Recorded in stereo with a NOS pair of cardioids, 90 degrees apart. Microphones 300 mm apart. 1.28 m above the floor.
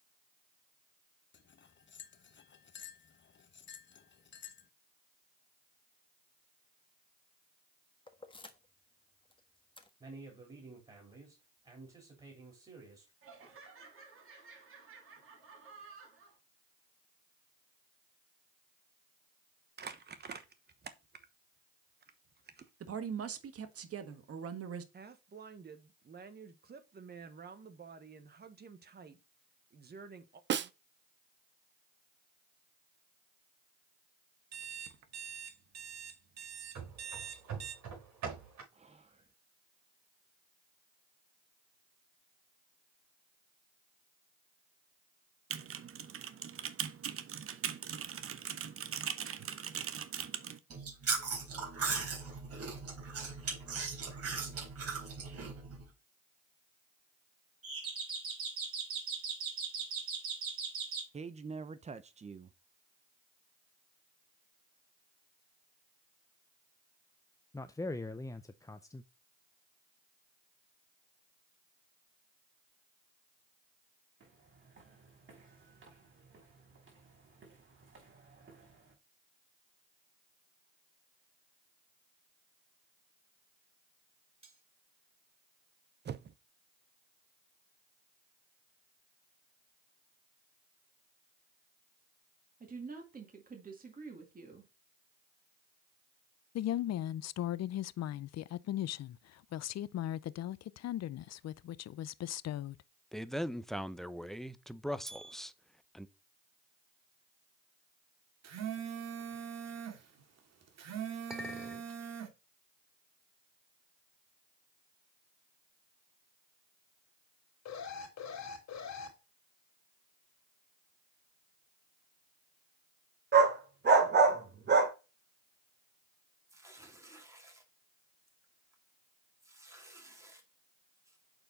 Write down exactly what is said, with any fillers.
Many of the leading families, anticipating serious The party must be kept together or run the risk. Half-blinded, Lanyard clipped the man round the body and hugged him tight, exerting all... Cage never touched you. Not very early, answered Constant. I do not think it could disagree with you. The young man stored in his mind the admonition, whilst he admired the delicate tenderness with which it was bestowed. They then found their way to Brussels, and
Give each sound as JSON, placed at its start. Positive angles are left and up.
{"t": 1.3, "sound": "cutlery clinking", "azimuth_deg": 40, "distance_m": 1.0}
{"t": 8.1, "sound": "keys jangling", "azimuth_deg": 15, "distance_m": 1.3}
{"t": 10.0, "sound": "a man speaking", "azimuth_deg": -20, "distance_m": 3.5}
{"t": 13.2, "sound": "laughter", "azimuth_deg": -45, "distance_m": 3.5}
{"t": 19.8, "sound": "crumpling", "azimuth_deg": -35, "distance_m": 1.1}
{"t": 22.8, "sound": "a woman speaking", "azimuth_deg": -50, "distance_m": 1.5}
{"t": 24.9, "sound": "a woman speaking", "azimuth_deg": -35, "distance_m": 1.2}
{"t": 30.5, "sound": "a snare drum", "azimuth_deg": -40, "distance_m": 0.6}
{"t": 34.5, "sound": "an alarm clock", "azimuth_deg": -65, "distance_m": 1.3}
{"t": 36.8, "sound": "running footsteps", "azimuth_deg": -70, "distance_m": 5.0}
{"t": 38.7, "sound": "whispering", "azimuth_deg": -20, "distance_m": 0.7}
{"t": 45.5, "sound": "typing on a keyboard", "azimuth_deg": -45, "distance_m": 0.9}
{"t": 50.7, "sound": "chewing", "azimuth_deg": -50, "distance_m": 4.0}
{"t": 57.6, "sound": "a doorbell", "azimuth_deg": -50, "distance_m": 5.0}
{"t": 61.1, "sound": "a man speaking", "azimuth_deg": -25, "distance_m": 0.6}
{"t": 67.5, "sound": "a man speaking", "azimuth_deg": 10, "distance_m": 0.5}
{"t": 74.2, "sound": "footsteps", "azimuth_deg": -40, "distance_m": 5.5}
{"t": 84.4, "sound": "cutlery clinking", "azimuth_deg": -20, "distance_m": 3.5}
{"t": 86.0, "sound": "a whoosh", "azimuth_deg": -35, "distance_m": 0.6}
{"t": 92.6, "sound": "a woman speaking", "azimuth_deg": -30, "distance_m": 2.0}
{"t": 96.5, "sound": "a woman speaking", "azimuth_deg": 60, "distance_m": 0.5}
{"t": 103.1, "sound": "a man speaking", "azimuth_deg": 0, "distance_m": 0.6}
{"t": 105.1, "sound": "a bell", "azimuth_deg": -20, "distance_m": 2.5}
{"t": 108.4, "sound": "a phone buzzing", "azimuth_deg": -65, "distance_m": 1.8}
{"t": 111.3, "sound": "a clink", "azimuth_deg": 0, "distance_m": 2.5}
{"t": 117.7, "sound": "an alarm", "azimuth_deg": 65, "distance_m": 3.0}
{"t": 123.3, "sound": "a dog barking", "azimuth_deg": -35, "distance_m": 2.0}
{"t": 126.5, "sound": "tearing paper", "azimuth_deg": -10, "distance_m": 2.0}